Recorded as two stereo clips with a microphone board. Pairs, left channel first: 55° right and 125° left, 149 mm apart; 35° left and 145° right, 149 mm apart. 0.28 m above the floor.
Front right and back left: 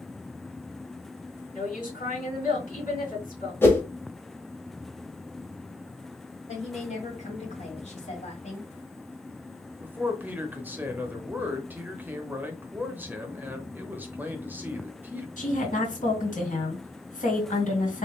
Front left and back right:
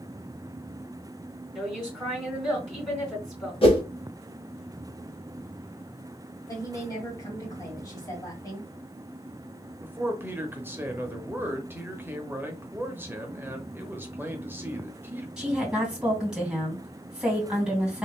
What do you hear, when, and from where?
1.5 s a woman speaking: 65° right, 2.5 m
3.6 s a whoosh: 10° left, 1.0 m
6.5 s a woman speaking: 30° right, 2.5 m
9.8 s a man speaking: 170° left, 0.9 m
15.4 s a woman speaking: 60° right, 3 m